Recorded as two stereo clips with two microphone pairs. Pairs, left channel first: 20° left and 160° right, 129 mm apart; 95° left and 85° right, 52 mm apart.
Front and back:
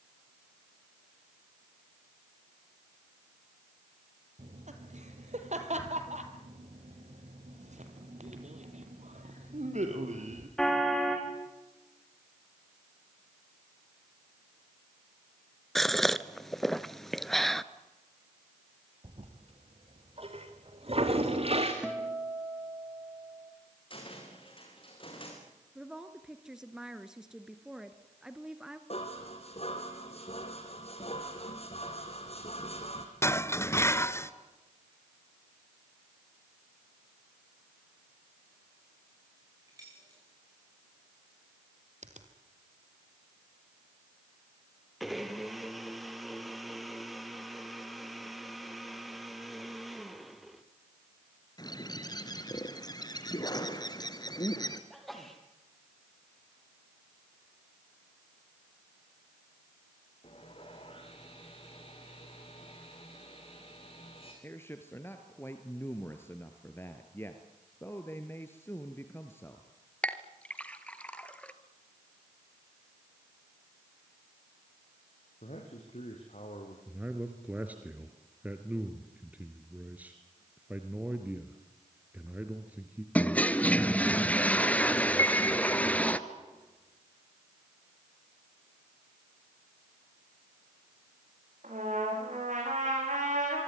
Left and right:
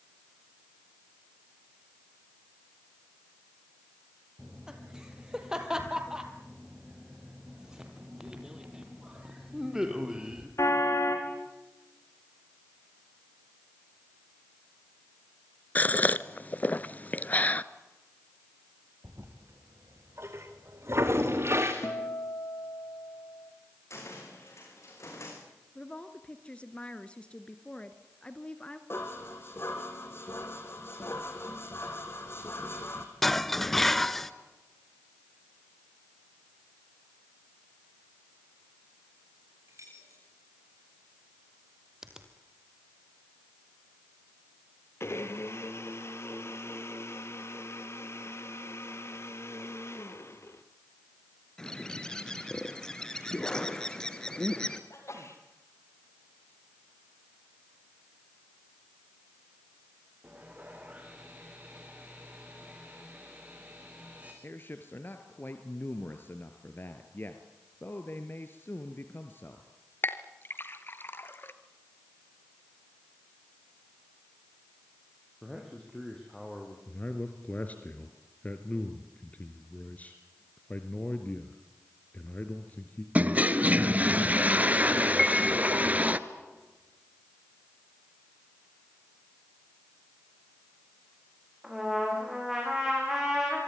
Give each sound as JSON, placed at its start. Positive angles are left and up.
{"t": 4.4, "sound": "laughter", "azimuth_deg": -160, "distance_m": 3.5}
{"t": 10.6, "sound": "a car horn", "azimuth_deg": 105, "distance_m": 4.0}
{"t": 15.8, "sound": "a gasp", "azimuth_deg": 110, "distance_m": 0.7}
{"t": 19.0, "sound": "a toilet flushing", "azimuth_deg": -120, "distance_m": 3.5}
{"t": 21.8, "sound": "a guitar", "azimuth_deg": 120, "distance_m": 1.6}
{"t": 23.9, "sound": "a cupboard door", "azimuth_deg": 70, "distance_m": 6.5}
{"t": 25.8, "sound": "a woman speaking", "azimuth_deg": 125, "distance_m": 1.6}
{"t": 28.9, "sound": "dishes clattering", "azimuth_deg": 55, "distance_m": 3.5}
{"t": 33.2, "sound": "dishes clattering", "azimuth_deg": 20, "distance_m": 0.8}
{"t": 39.7, "sound": "keys jangling", "azimuth_deg": -95, "distance_m": 7.0}
{"t": 42.0, "sound": "a finger snap", "azimuth_deg": -165, "distance_m": 2.5}
{"t": 45.0, "sound": "a blender", "azimuth_deg": 110, "distance_m": 1.6}
{"t": 51.6, "sound": "a bird", "azimuth_deg": 30, "distance_m": 1.9}
{"t": 54.9, "sound": "a sneeze", "azimuth_deg": 110, "distance_m": 3.5}
{"t": 60.2, "sound": "sawing", "azimuth_deg": -20, "distance_m": 6.0}
{"t": 64.4, "sound": "a man speaking", "azimuth_deg": 85, "distance_m": 1.8}
{"t": 70.0, "sound": "a clink", "azimuth_deg": 100, "distance_m": 1.5}
{"t": 75.4, "sound": "a man speaking", "azimuth_deg": 20, "distance_m": 4.0}
{"t": 76.9, "sound": "a man speaking", "azimuth_deg": 130, "distance_m": 1.9}
{"t": 83.2, "sound": "a toilet flushing", "azimuth_deg": -50, "distance_m": 0.9}
{"t": 85.2, "sound": "a piano", "azimuth_deg": -10, "distance_m": 0.9}
{"t": 91.6, "sound": "a trumpet", "azimuth_deg": -165, "distance_m": 7.5}